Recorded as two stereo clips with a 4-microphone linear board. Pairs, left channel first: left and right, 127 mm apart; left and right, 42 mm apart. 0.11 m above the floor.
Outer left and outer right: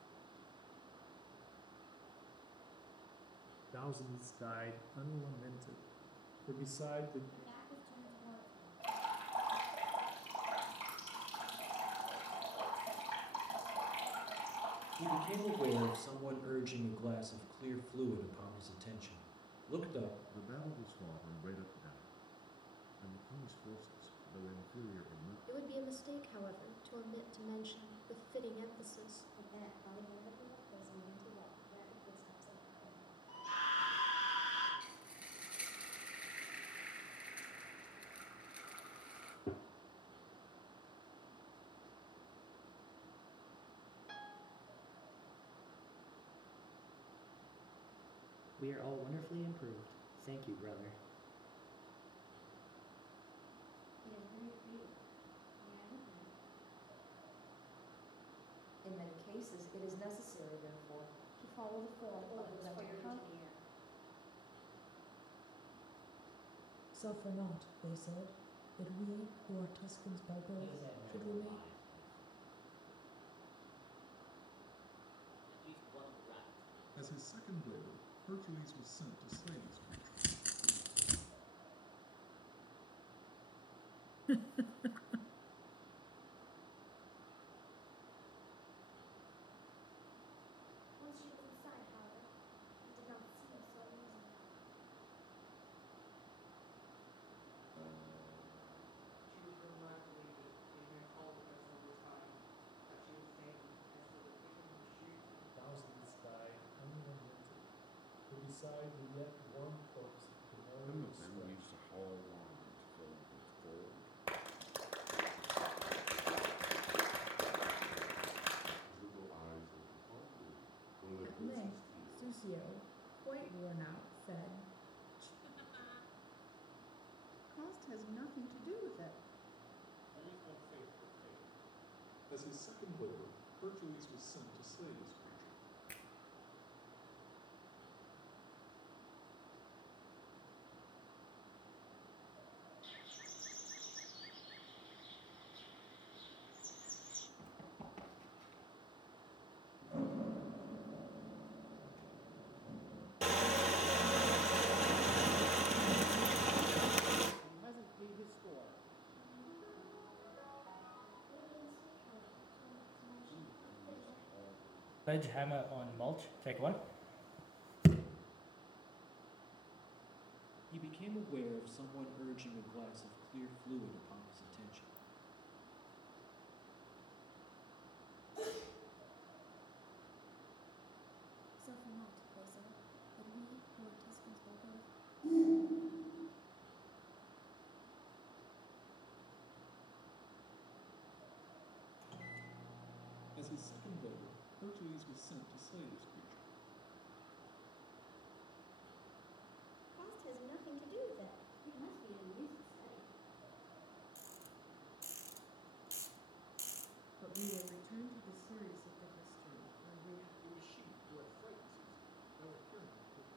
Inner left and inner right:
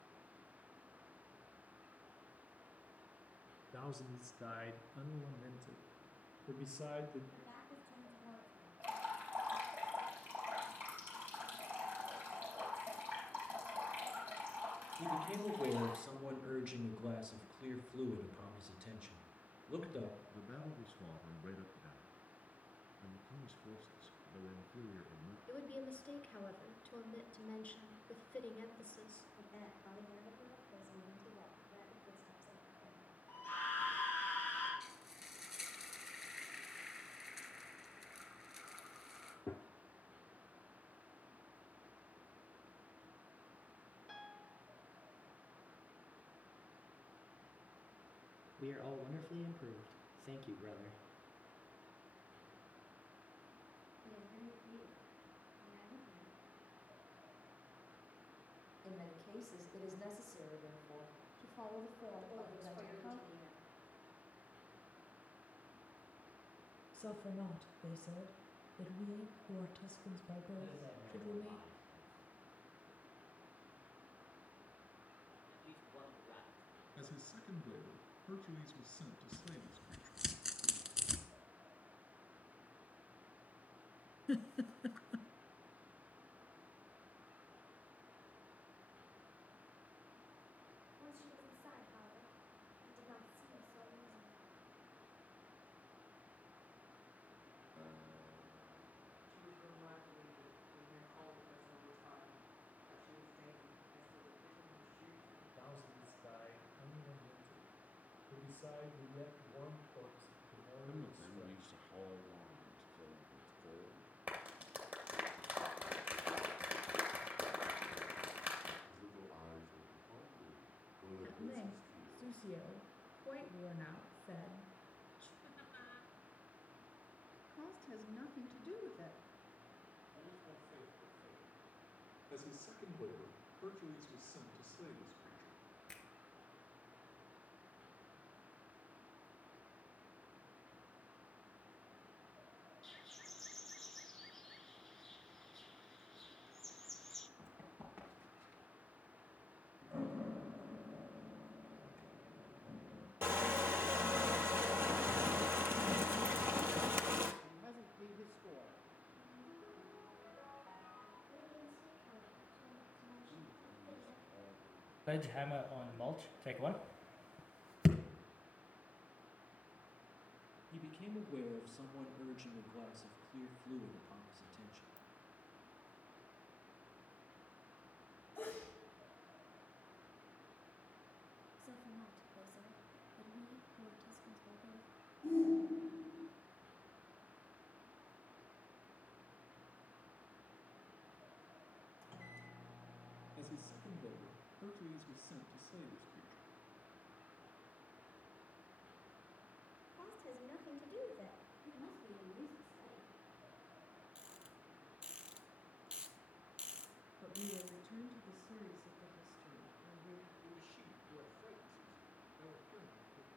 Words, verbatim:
Thousands died unlamented, for beside the He became aware of someone urging a glass of clear fluid upon his attention. Looked up. The battle was fought on right up down, and the king's forces, though inferior in number. It would be a mistake, however, to omit to mention, with fitting emphasis, that Alexander was a man to love, rapid footsteps of the We are all wonderfully improved. Thank you, brother. In many cases, it is necessary, therefore, to follow the form of the mental copy. Suffer not, they said, that we, who are Tuscans by birth, should remain. As his second daughter, Hercules was sent to slay this creature. Once she was inside, however, he did not see us so easily. She was remarkably in her coldness all the time, but she was daily as to the bitumen shooting. Thousands died unlamented. Beside the yet warm corpse, some of them used a hollow wand filled with gold. At length, Susio, quite worn out, said, "Cost has nothing to do with it." As his second labor, Hercules was sent to slay this creature. Sledgehammer on mulch. Take one. He became aware of someone urging a glass of clear fluid upon his attention. Suffer not, they said, that we, who are Tuscans by birth, as his second daughter, Hercules was sent to slay this creature. Cost has nothing to do with it. It must be an amusing study. But we will return to the series of the history where we have the sheep who have frightened Susan by appearing.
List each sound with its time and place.
3.7 s a man speaking: 10° right (ahead or behind), 1.1 m; by 7.2 s 25° right (ahead or behind), 2 m
7.3 s a woman speaking: 60° left (ahead or behind), 3.5 m
8.8 s dripping: 55° right (ahead or behind), 4.5 m
15.0 s a man speaking: 35° right (ahead or behind), 1.9 m
20.3 s a man speaking: 25° left (ahead or behind), 1.3 m
25.5 s a woman speaking: 35° left (ahead or behind), 1.3 m
29.4 s a woman speaking: 40° left (ahead or behind), 5 m
33.3 s a scream: 65° left (ahead or behind), 4 m
34.8 s frying: 10° right (ahead or behind), 1.0 m
39.5 s a gunshot: 60° left (ahead or behind), 0.6 m
44.1 s a piano: centre (ahead or behind), 0.7 m
48.6 s a man speaking: 25° right (ahead or behind), 1.3 m
54.0 s a woman speaking: 45° right (ahead or behind), 2 m
58.8 s a woman speaking: 5° left (ahead or behind), 4 m
62.2 s a woman speaking: 65° right (ahead or behind), 4 m
66.9 s a woman speaking: 30° left (ahead or behind), 1.2 m
70.6 s a man speaking: 65° right (ahead or behind), 6.5 m
75.5 s a man speaking: 40° left (ahead or behind), 2.5 m
77.0 s a man speaking: 30° left (ahead or behind), 1.4 m
79.3 s tearing paper: 10° right (ahead or behind), 0.8 m
84.3 s a giggle: 15° left (ahead or behind), 0.5 m
91.0 s a woman speaking: 65° right (ahead or behind), 5.5 m
97.8 s a guitar: 45° right (ahead or behind), 3 m
99.3 s a woman speaking: 70° right (ahead or behind), 5 m
105.6 s a man speaking: 45° left (ahead or behind), 4 m
110.9 s a man speaking: 15° right (ahead or behind), 1.2 m
114.3 s a clap: 50° right (ahead or behind), 2.5 m
118.9 s a man speaking: 65° right (ahead or behind), 3 m
121.2 s a woman speaking: 30° left (ahead or behind), 1.4 m
125.4 s laughter: 45° left (ahead or behind), 1.4 m
127.5 s a woman speaking: 25° left (ahead or behind), 1.3 m
130.1 s a man speaking: 70° right (ahead or behind), 5 m
132.3 s a man speaking: 35° left (ahead or behind), 4.5 m
135.9 s a finger snap: 15° left (ahead or behind), 1.5 m
142.8 s a bird: 10° left (ahead or behind), 0.6 m
147.4 s running footsteps: 65° right (ahead or behind), 3.5 m; by 148.6 s 60° right (ahead or behind), 4.5 m
149.8 s a door slam: 60° right (ahead or behind), 4.5 m
153.2 s crushing: 65° right (ahead or behind), 1.0 m
157.4 s a man speaking: 50° right (ahead or behind), 2.0 m
159.2 s a ringtone: 25° right (ahead or behind), 3 m
161.3 s a woman speaking: 45° right (ahead or behind), 7 m
163.3 s a man speaking: 10° left (ahead or behind), 1.7 m
165.1 s hammering: 25° right (ahead or behind), 1.4 m
170.7 s a man speaking: centre (ahead or behind), 2.5 m
175.0 s a ringtone: 10° left (ahead or behind), 1.0 m
178.3 s a sneeze: 50° left (ahead or behind), 4.5 m
181.6 s a woman speaking: 35° right (ahead or behind), 1.4 m
185.2 s a shout: 40° left (ahead or behind), 3.5 m
192.0 s a microwave: 55° right (ahead or behind), 2 m
193.4 s a man speaking: 55° left (ahead or behind), 2.5 m
199.9 s a woman speaking: 50° left (ahead or behind), 1.9 m
201.7 s a woman speaking: 10° left (ahead or behind), 5 m
204.2 s a rattle: 25° right (ahead or behind), 0.8 m
207.2 s a woman speaking: 20° right (ahead or behind), 1.4 m
210.4 s a man speaking: 45° right (ahead or behind), 1.6 m